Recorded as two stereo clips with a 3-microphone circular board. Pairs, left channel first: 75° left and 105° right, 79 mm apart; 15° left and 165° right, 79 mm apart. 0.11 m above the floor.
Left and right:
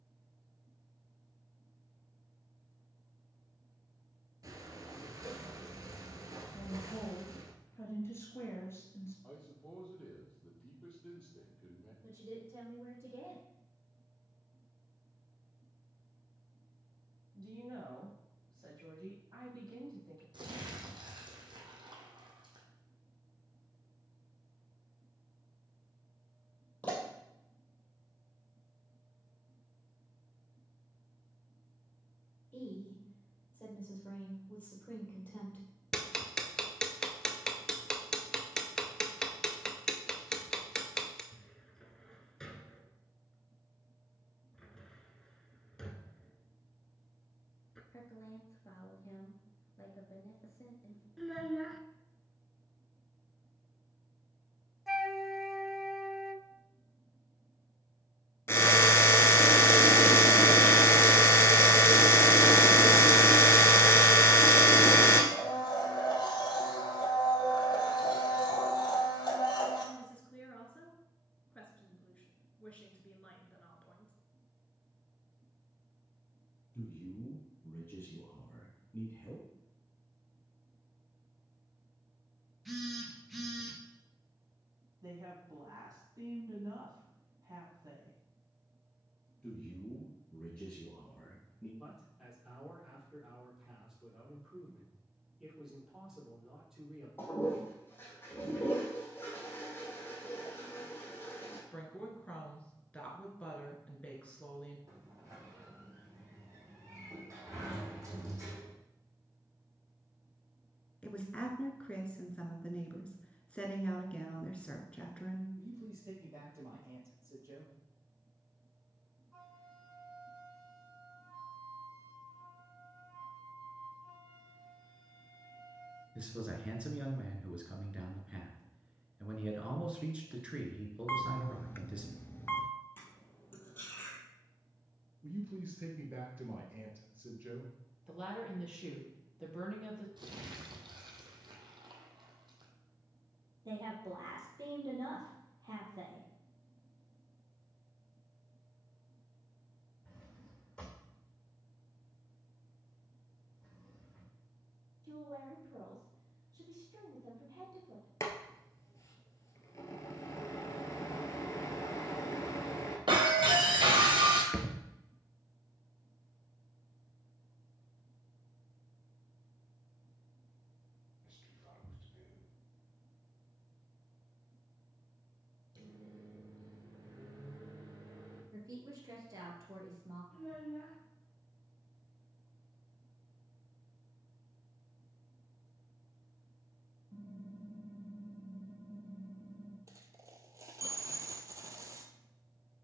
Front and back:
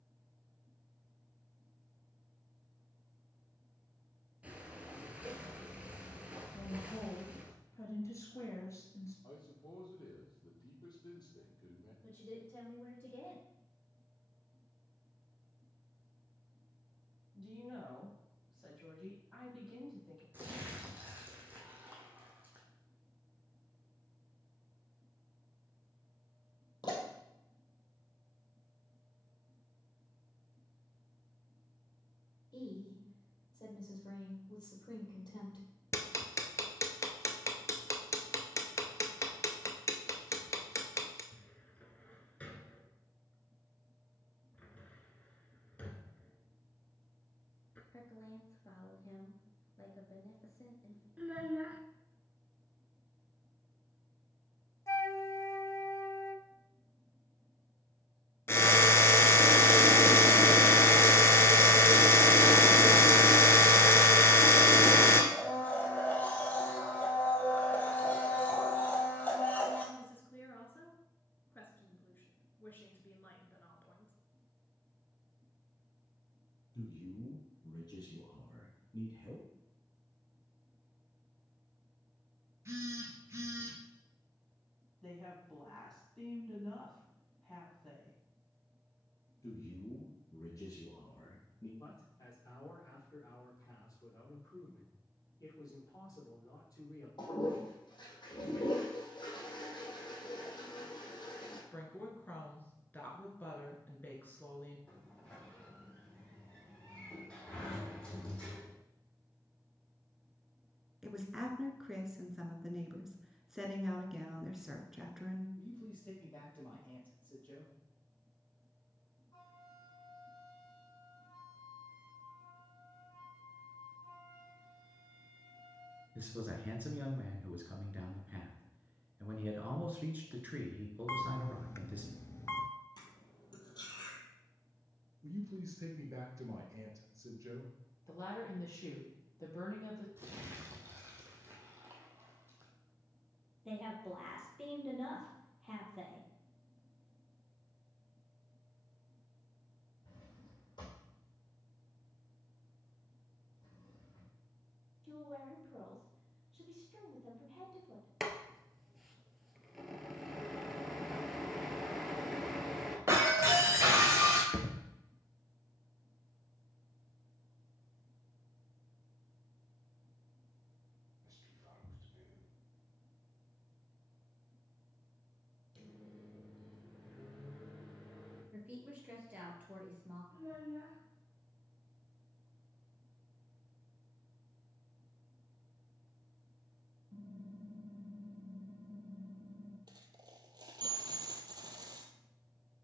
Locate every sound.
4.4 s breathing: 100° right, 1.0 m
6.5 s a woman speaking: 35° left, 1.9 m
9.2 s a man speaking: straight ahead, 3.5 m
12.0 s a woman speaking: 50° right, 4 m
17.3 s a woman speaking: 80° right, 3.5 m
20.3 s crumpling: 100° right, 1.5 m
26.8 s a pop: 5° left, 3.5 m
32.5 s a woman speaking: 5° left, 3.5 m
35.9 s ticking: 5° right, 0.7 m
41.3 s a cupboard door: 10° left, 1.0 m
47.9 s a woman speaking: 40° left, 1.9 m
51.2 s a child speaking: 165° left, 0.7 m
54.9 s a flute: 20° right, 0.5 m
58.5 s a drill: 45° left, 0.8 m
65.3 s a blender: 85° left, 2 m
70.0 s a woman speaking: 25° left, 1.4 m
76.7 s a man speaking: 15° left, 3.5 m
82.7 s a phone buzzing: 165° left, 1.6 m
85.0 s a woman speaking: 70° right, 4 m
89.4 s a man speaking: straight ahead, 2 m
91.8 s a man speaking: 20° right, 3.5 m
97.2 s a toilet flushing: 15° left, 1.9 m
101.7 s a woman speaking: 30° left, 1.8 m
104.9 s a sliding door: 60° right, 4 m
111.0 s a woman speaking: 120° left, 1.2 m
115.6 s a man speaking: 50° right, 3.5 m
119.3 s a flute: 20° right, 2.5 m
126.2 s a man speaking: 155° right, 1.5 m
131.1 s a camera shutter: 35° left, 0.5 m
133.0 s cutlery clinking: 15° left, 1.7 m
135.2 s a man speaking: 155° right, 1.4 m
138.1 s a woman speaking: 30° right, 3 m
140.2 s crumpling: 110° right, 1.3 m
143.7 s a woman speaking: 85° right, 2.5 m
150.1 s a drawer: straight ahead, 3.5 m
155.0 s a woman speaking: 80° right, 2 m
158.2 s boiling: 110° left, 1.1 m
163.1 s breaking glass: 110° right, 2.5 m
164.5 s a thud: 10° right, 0.9 m
171.2 s whispering: 165° right, 1.4 m
175.8 s a microwave: 70° right, 2.5 m
178.5 s a woman speaking: 100° right, 2.5 m
180.3 s a child speaking: 155° left, 2.0 m
187.1 s typing on a keyboard: 155° right, 3 m
189.9 s a dropped coin: 150° right, 0.6 m